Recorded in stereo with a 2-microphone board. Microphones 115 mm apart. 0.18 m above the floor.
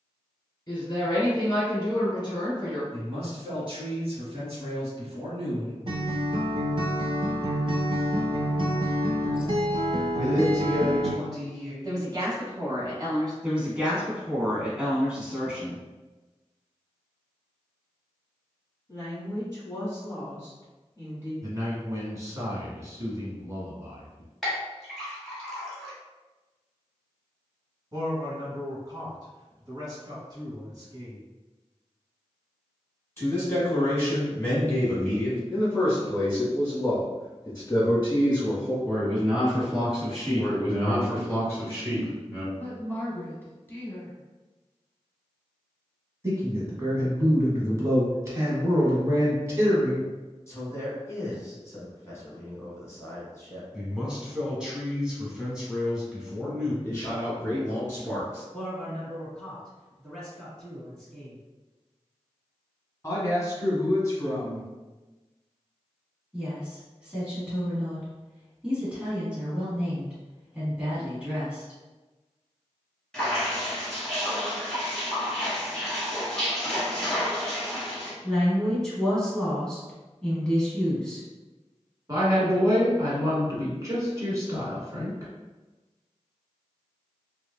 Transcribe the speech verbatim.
Is there anything I can do in return for your— You must fell trees for fence rails before noon. We lived together twenty years. There was a gasp of horror at Eleanor's. There was a gasp of horror at Eleanor's assertion. Language was lost in the The night wind sighed a soothing lullaby. Four of our number were caught, but the rest got through unscathed. To this declaration men gave immediate. In the first place, it was low. Its devotees were whole. Where it was not for flocks of sheep. Where it was not for flocks of sheep. Yep. But Margaret, dear. Thinking that the bear had booed under the blow, Tad whirled and ran tittering. So there is, said the professor, leaning over the side of the ship. We must fell trees for fence rails before noon. It shot out great long sparks. Four of our number were caught, but the rest got through unscathed. I'd ask her who it's from. Yes, said Chateau Renaud. These Italians are well named and badly dressed. Language was lost in disuse. If I had a boy, I'd want him to be just your style, Frank.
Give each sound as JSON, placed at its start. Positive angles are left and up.
{"t": 0.7, "sound": "a woman speaking", "side_deg": 30, "distance_m": 1.9}
{"t": 2.9, "sound": "a man speaking", "side_deg": -45, "distance_m": 1.3}
{"t": 5.9, "sound": "a guitar", "side_deg": -50, "distance_m": 0.5}
{"t": 10.2, "sound": "a man speaking", "side_deg": 0, "distance_m": 1.9}
{"t": 11.8, "sound": "a woman speaking", "side_deg": -35, "distance_m": 1.1}
{"t": 13.4, "sound": "a woman speaking", "side_deg": -10, "distance_m": 1.2}
{"t": 18.9, "sound": "a woman speaking", "side_deg": 25, "distance_m": 1.7}
{"t": 21.4, "sound": "a man speaking", "side_deg": -25, "distance_m": 1.2}
{"t": 24.4, "sound": "a clink", "side_deg": 0, "distance_m": 1.7}
{"t": 27.9, "sound": "a man speaking", "side_deg": -35, "distance_m": 1.3}
{"t": 33.2, "sound": "a man speaking", "side_deg": 20, "distance_m": 1.3}
{"t": 35.5, "sound": "a man speaking", "side_deg": 25, "distance_m": 1.7}
{"t": 38.9, "sound": "a man speaking", "side_deg": -5, "distance_m": 1.2}
{"t": 40.4, "sound": "a man speaking", "side_deg": 20, "distance_m": 1.9}
{"t": 42.5, "sound": "a woman speaking", "side_deg": 15, "distance_m": 1.1}
{"t": 46.2, "sound": "a man speaking", "side_deg": -25, "distance_m": 1.2}
{"t": 50.5, "sound": "a man speaking", "side_deg": 25, "distance_m": 1.2}
{"t": 53.7, "sound": "a man speaking", "side_deg": -5, "distance_m": 1.0}
{"t": 56.8, "sound": "a man speaking", "side_deg": 20, "distance_m": 1.6}
{"t": 58.5, "sound": "a man speaking", "side_deg": 5, "distance_m": 1.6}
{"t": 63.0, "sound": "a woman speaking", "side_deg": 25, "distance_m": 1.2}
{"t": 66.3, "sound": "a woman speaking", "side_deg": -10, "distance_m": 1.2}
{"t": 73.1, "sound": "dripping", "side_deg": 5, "distance_m": 1.6}
{"t": 78.2, "sound": "a woman speaking", "side_deg": 5, "distance_m": 1.3}
{"t": 82.1, "sound": "a woman speaking", "side_deg": -30, "distance_m": 1.4}